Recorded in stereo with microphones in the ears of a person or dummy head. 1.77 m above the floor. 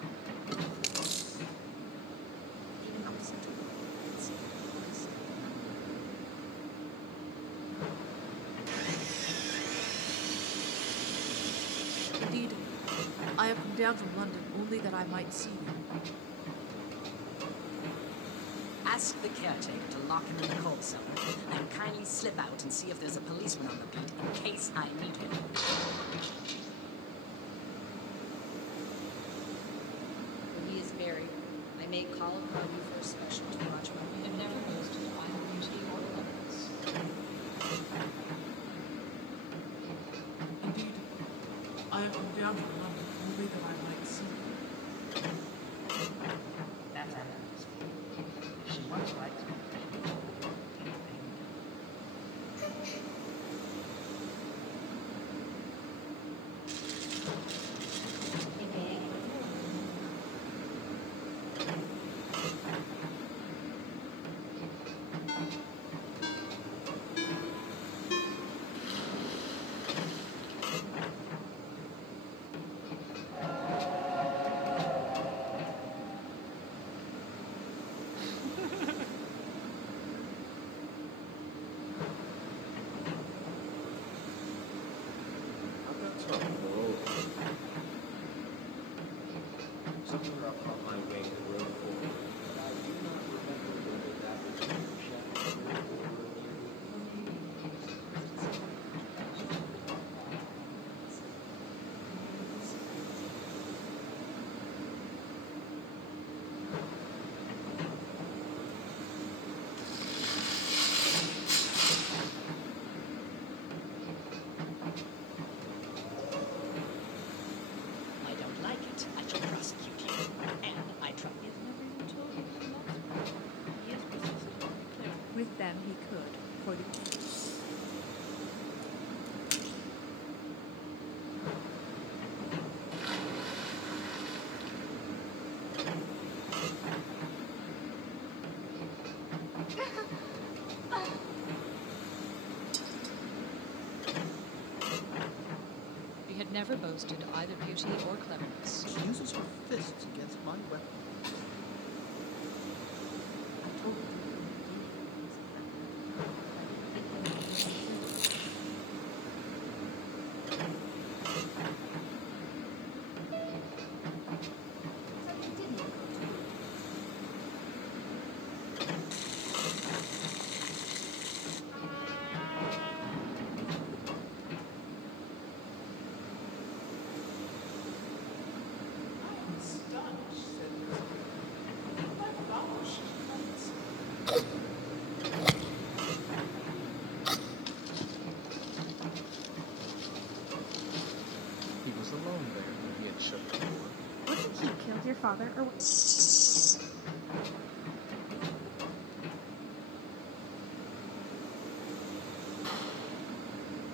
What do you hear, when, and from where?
0.5 s chewing: centre (ahead or behind), 2.5 m
2.8 s a man speaking: 85° right, 3.5 m
8.7 s sawing: 60° right (ahead or behind), 1.7 m
12.2 s a woman speaking: 65° right (ahead or behind), 1.0 m
18.9 s a man speaking: 80° left, 1.1 m
25.5 s a gunshot: 30° left (ahead or behind), 4.5 m
30.5 s a woman speaking: 55° left (ahead or behind), 2.0 m
34.1 s a woman speaking: 30° left (ahead or behind), 10 m
40.6 s a woman speaking: 85° left, 3 m
46.9 s a man speaking: 5° left (ahead or behind), 7.5 m
52.6 s a gasp: 55° left (ahead or behind), 3.5 m
56.7 s chewing: 80° right, 2.5 m
58.6 s a woman speaking: 60° left (ahead or behind), 8 m
65.3 s a ringtone: 70° left (ahead or behind), 4 m
68.7 s a splash: 40° left (ahead or behind), 9.5 m
73.2 s singing: 5° left (ahead or behind), 4 m
78.2 s laughter: 55° right (ahead or behind), 0.9 m
85.8 s a man speaking: 45° right (ahead or behind), 2.5 m
90.0 s a man speaking: 50° left (ahead or behind), 3.5 m
96.8 s a woman speaking: 35° left (ahead or behind), 8 m
109.8 s tearing paper: 40° left (ahead or behind), 7 m
116.0 s a bird: 60° left (ahead or behind), 7.5 m
118.2 s a man speaking: 50° left (ahead or behind), 1.3 m
121.4 s a woman speaking: 45° left (ahead or behind), 0.7 m
125.3 s a woman speaking: 55° left (ahead or behind), 0.6 m
126.9 s tape being pulled: 55° left (ahead or behind), 2.0 m
132.9 s a splash: centre (ahead or behind), 2.5 m
139.8 s a gasp: 5° left (ahead or behind), 1.7 m
142.7 s dishes clattering: 75° right (ahead or behind), 3.5 m
146.3 s a woman speaking: 60° right (ahead or behind), 1.0 m
148.9 s a man speaking: 75° left (ahead or behind), 0.7 m
151.2 s a snare drum: 20° left (ahead or behind), 7 m
153.6 s a woman speaking: 75° left (ahead or behind), 2.5 m
157.2 s a camera shutter: 45° left (ahead or behind), 7 m
163.3 s a piano: 30° right (ahead or behind), 0.9 m
165.2 s a woman speaking: 70° left (ahead or behind), 2.0 m
169.1 s boiling: 60° left (ahead or behind), 0.7 m
171.7 s a trumpet: 80° left, 9 m
173.0 s an explosion: 10° left (ahead or behind), 7 m
179.2 s a woman speaking: 75° left (ahead or behind), 6 m
183.8 s scissors: 5° left (ahead or behind), 1.1 m
187.7 s a drawer: 35° left (ahead or behind), 2 m
191.8 s a man speaking: 15° right (ahead or behind), 0.8 m
194.3 s a woman speaking: 70° right (ahead or behind), 0.7 m
195.8 s a rattle: 75° left (ahead or behind), 0.8 m
202.6 s a gunshot: 5° left (ahead or behind), 5 m